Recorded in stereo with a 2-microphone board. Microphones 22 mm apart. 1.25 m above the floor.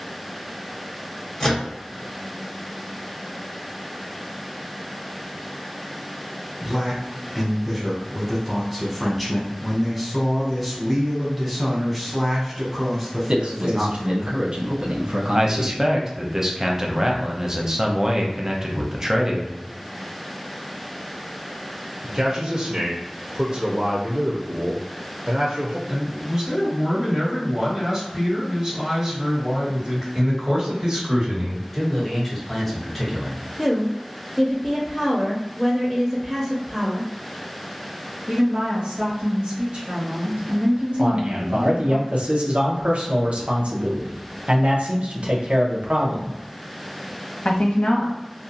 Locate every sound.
1.4 s a microwave: 30° left (ahead or behind), 1.1 m
6.6 s a man speaking: centre (ahead or behind), 0.8 m
13.3 s a man speaking: 55° right (ahead or behind), 0.8 m
15.3 s a man speaking: 30° right (ahead or behind), 0.6 m
22.0 s a man speaking: 45° right (ahead or behind), 0.5 m
25.9 s a man speaking: 15° right (ahead or behind), 1.6 m
30.1 s a man speaking: 30° right (ahead or behind), 1.7 m
31.7 s a man speaking: 15° left (ahead or behind), 1.1 m
33.6 s a woman speaking: 5° right (ahead or behind), 0.6 m
38.3 s a woman speaking: 65° right (ahead or behind), 1.0 m
41.0 s a man speaking: 60° right (ahead or behind), 0.8 m
47.5 s a woman speaking: 80° left, 0.8 m